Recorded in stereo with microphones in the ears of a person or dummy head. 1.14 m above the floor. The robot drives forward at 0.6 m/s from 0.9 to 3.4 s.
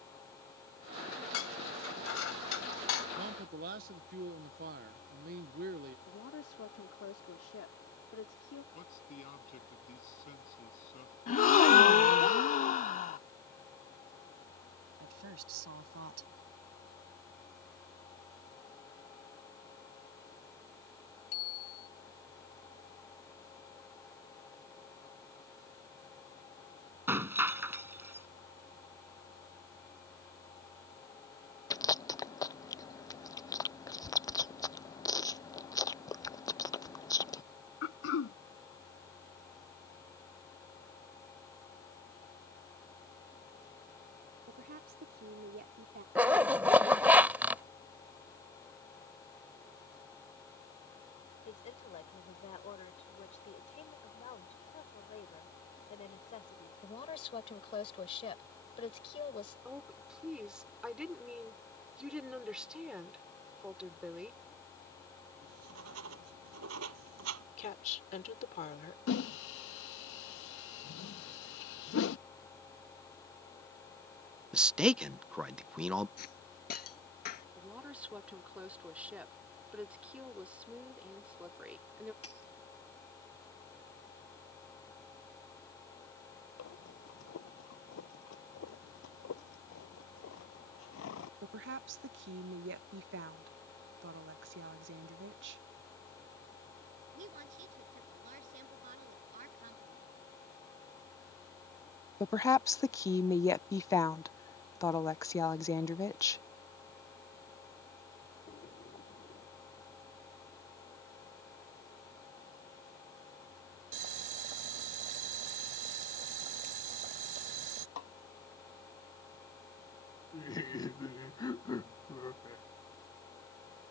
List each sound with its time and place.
1.3 s dishes clattering: 80° left; by 3.1 s 65° left (ahead or behind)
3.2 s a man speaking: 35° right (ahead or behind)
6.1 s a woman speaking: 85° left
8.7 s a man speaking: 55° left (ahead or behind)
11.3 s a gasp: 35° left (ahead or behind)
15.0 s a woman speaking: 70° right (ahead or behind)
21.3 s a bicycle bell: 85° left
27.1 s breaking glass: 20° right (ahead or behind)
31.7 s chewing: 10° left (ahead or behind)
37.8 s throat clearing: 80° left
44.5 s a woman speaking: 60° right (ahead or behind)
46.1 s a zipper: centre (ahead or behind)
51.5 s a woman speaking: 30° left (ahead or behind)
56.8 s a woman speaking: 45° left (ahead or behind)
59.6 s a woman speaking: 5° left (ahead or behind)
65.4 s writing: 85° right
67.6 s a woman speaking: 55° left (ahead or behind)
69.1 s a whoosh: 80° left
74.5 s a man speaking: centre (ahead or behind)
76.2 s a hiss: 45° left (ahead or behind)
77.6 s a woman speaking: centre (ahead or behind)
82.2 s a dropped coin: 25° left (ahead or behind)
86.6 s breathing: 70° left (ahead or behind)
91.4 s a woman speaking: 70° right (ahead or behind)
97.1 s a woman speaking: 35° right (ahead or behind)
102.2 s a woman speaking: 10° left (ahead or behind)
108.5 s a splash: 50° left (ahead or behind)
113.9 s boiling: 35° right (ahead or behind)
118.0 s a snare drum: 80° left
120.3 s laughter: 15° left (ahead or behind)